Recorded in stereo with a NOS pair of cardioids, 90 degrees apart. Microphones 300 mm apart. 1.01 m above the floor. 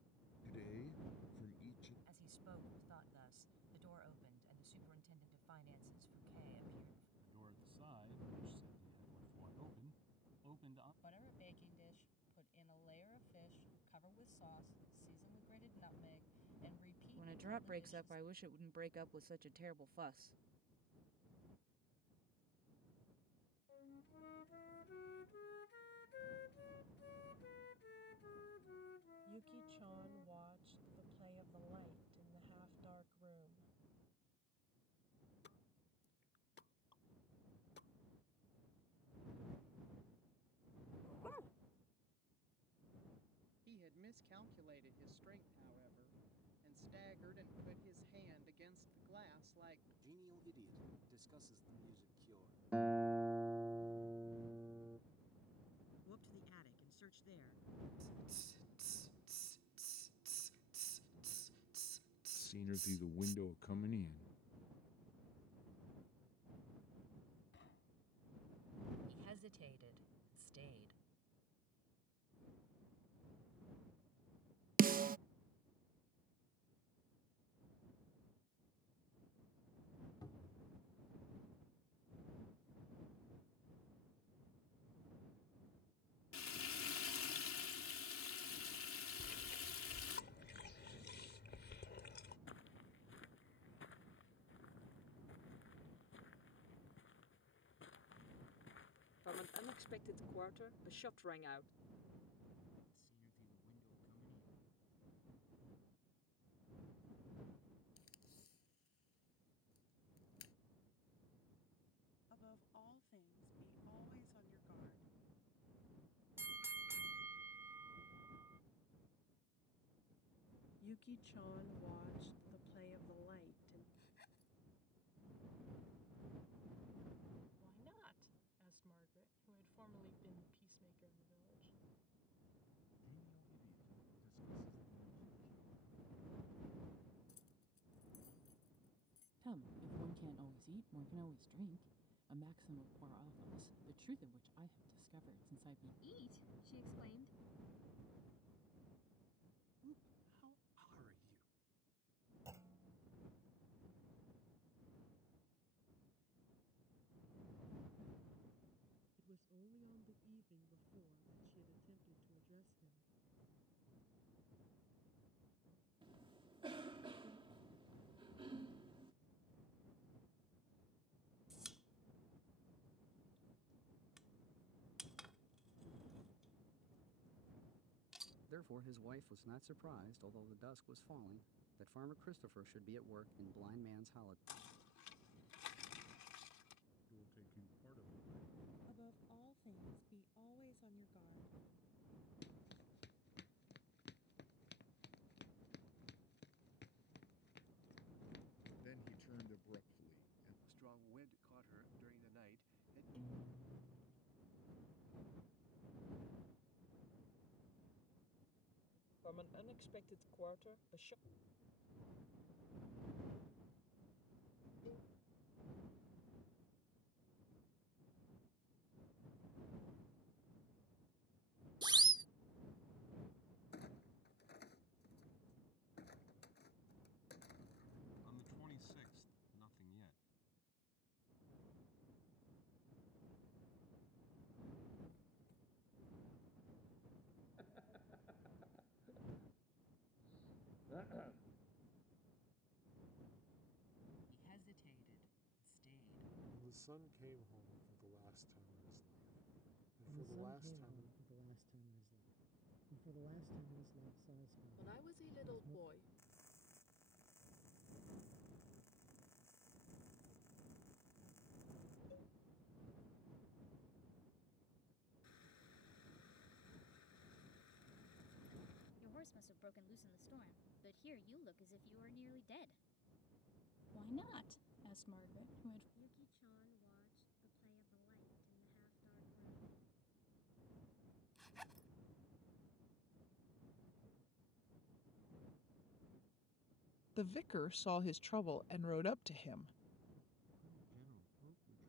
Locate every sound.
0.5 s a man speaking: 35° left
2.0 s a woman speaking: 65° right
7.2 s a man speaking: 20° right
11.0 s a woman speaking: 25° left
17.2 s a woman speaking: 30° right
23.7 s a flute: 35° left
29.3 s a woman speaking: 20° right
35.4 s a pop: 35° left
36.9 s dripping: 15° left
41.0 s a dog barking: 5° left
43.7 s a woman speaking: 35° right
50.0 s a man speaking: 15° right
52.7 s a guitar: 5° right
56.1 s a man speaking: 65° left
58.0 s a hiss: 65° right
62.4 s a man speaking: 35° left
67.5 s knocking: 40° left
69.1 s a woman speaking: 50° right
74.8 s a snare drum: 30° right
80.2 s a cupboard door: 15° left
86.3 s frying: 45° left
89.2 s chewing: 35° left
92.5 s footsteps: 40° left
99.2 s a woman speaking: 45° left
102.9 s a man speaking: 40° left
108.0 s tape being pulled: 50° left
112.3 s a woman speaking: 45° left
116.4 s a bell: 10° right
120.8 s a woman speaking: 35° left
123.9 s a zipper: 35° left
127.6 s a woman speaking: 5° right
133.0 s a man speaking: 50° left
137.3 s keys jangling: 70° left
139.4 s a woman speaking: 15° right
146.0 s a woman speaking: 50° left
149.8 s a man speaking: 50° right
152.4 s a clunk: 10° right
159.2 s a woman speaking: 25° right
166.0 s a cough: 15° right
171.5 s a pop: straight ahead
178.5 s a man speaking: 60° right
184.5 s knocking: 70° left
187.1 s a man speaking: 10° left
188.9 s a woman speaking: 20° left
192.4 s running footsteps: 35° left
198.8 s a man speaking: 50° left
200.7 s a man speaking: 65° right
203.1 s a guitar: 5° left
209.2 s a woman speaking: 25° left
211.2 s tapping: 30° left
214.8 s a cowbell: 65° left
221.8 s a siren: 15° right
223.7 s a clunk: 35° left
228.2 s a man speaking: 65° left
235.1 s a squeak: 35° left
237.6 s laughter: 5° left
244.3 s a woman speaking: 30° left
246.5 s a man speaking: 10° right
250.1 s a man speaking: 25° right
254.8 s a woman speaking: 40° left
256.2 s frying: 10° left
262.1 s a cowbell: 45° left
265.2 s crushing: 60° left
269.0 s a woman speaking: 35° left
273.9 s a woman speaking: 15° left
275.9 s a woman speaking: 60° left
281.4 s a zipper: straight ahead
287.2 s a woman speaking: 20° left
290.6 s a man speaking: 35° right